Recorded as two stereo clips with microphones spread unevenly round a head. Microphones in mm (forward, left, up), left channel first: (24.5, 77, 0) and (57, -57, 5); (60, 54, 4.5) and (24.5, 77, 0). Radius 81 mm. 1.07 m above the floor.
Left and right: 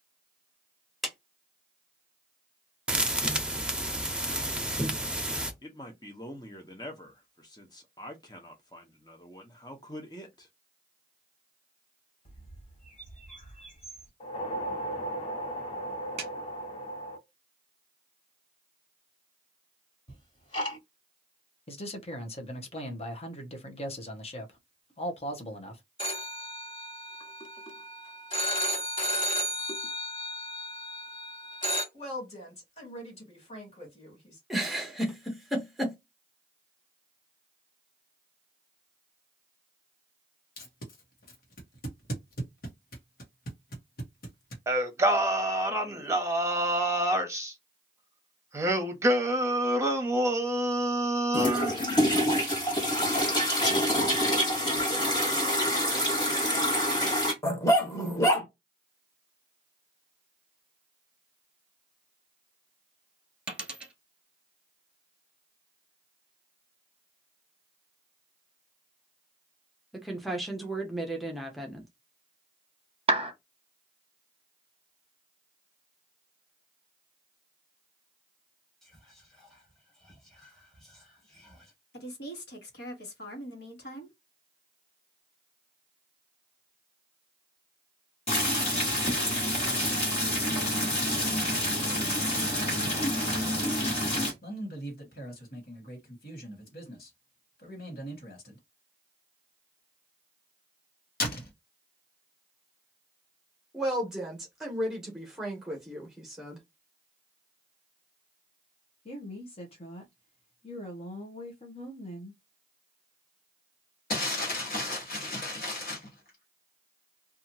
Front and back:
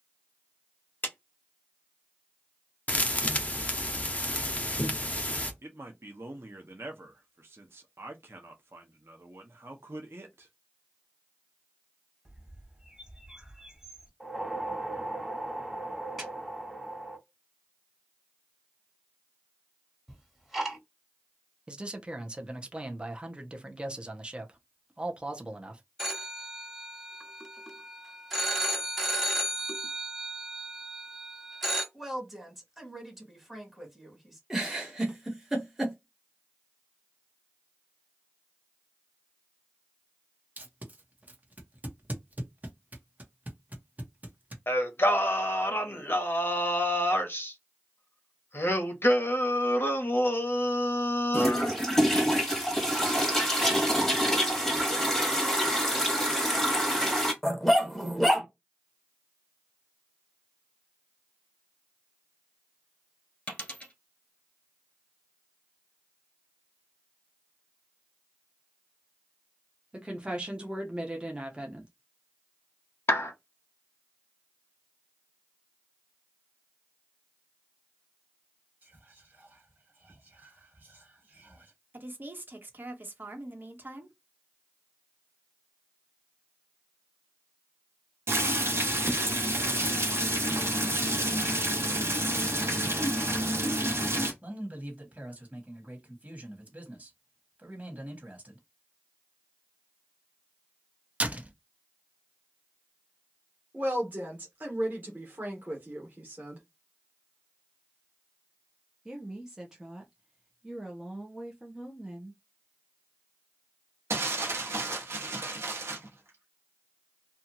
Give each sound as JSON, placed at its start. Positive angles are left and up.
{"t": 1.0, "sound": "a clap", "azimuth_deg": 10, "distance_m": 1.1}
{"t": 2.9, "sound": "a thud", "azimuth_deg": 5, "distance_m": 0.8}
{"t": 5.6, "sound": "a man speaking", "azimuth_deg": 170, "distance_m": 0.6}
{"t": 12.2, "sound": "a bird", "azimuth_deg": 70, "distance_m": 1.7}
{"t": 14.2, "sound": "a whoosh", "azimuth_deg": 55, "distance_m": 1.6}
{"t": 16.2, "sound": "a clap", "azimuth_deg": -130, "distance_m": 0.9}
{"t": 20.1, "sound": "ticking", "azimuth_deg": 55, "distance_m": 1.7}
{"t": 21.7, "sound": "a man speaking", "azimuth_deg": 100, "distance_m": 0.7}
{"t": 26.0, "sound": "a phone ringing", "azimuth_deg": 50, "distance_m": 1.7}
{"t": 31.9, "sound": "a woman speaking", "azimuth_deg": 65, "distance_m": 1.9}
{"t": 34.5, "sound": "a giggle", "azimuth_deg": -170, "distance_m": 0.8}
{"t": 40.6, "sound": "tape being pulled", "azimuth_deg": 105, "distance_m": 1.1}
{"t": 44.7, "sound": "singing", "azimuth_deg": -5, "distance_m": 0.9}
{"t": 51.3, "sound": "a toilet flushing", "azimuth_deg": 45, "distance_m": 1.6}
{"t": 57.4, "sound": "a dog barking", "azimuth_deg": 45, "distance_m": 0.9}
{"t": 63.5, "sound": "a dropped coin", "azimuth_deg": 0, "distance_m": 1.3}
{"t": 69.9, "sound": "a woman speaking", "azimuth_deg": -170, "distance_m": 0.7}
{"t": 73.1, "sound": "a clap", "azimuth_deg": -25, "distance_m": 0.7}
{"t": 78.8, "sound": "whispering", "azimuth_deg": -170, "distance_m": 1.1}
{"t": 81.9, "sound": "a woman speaking", "azimuth_deg": 110, "distance_m": 1.1}
{"t": 88.3, "sound": "boiling", "azimuth_deg": 160, "distance_m": 1.3}
{"t": 94.4, "sound": "a man speaking", "azimuth_deg": 95, "distance_m": 1.5}
{"t": 101.2, "sound": "a door slam", "azimuth_deg": 90, "distance_m": 1.0}
{"t": 103.7, "sound": "a woman speaking", "azimuth_deg": -165, "distance_m": 1.0}
{"t": 109.0, "sound": "a woman speaking", "azimuth_deg": 75, "distance_m": 0.7}
{"t": 114.1, "sound": "crumpling", "azimuth_deg": 145, "distance_m": 1.1}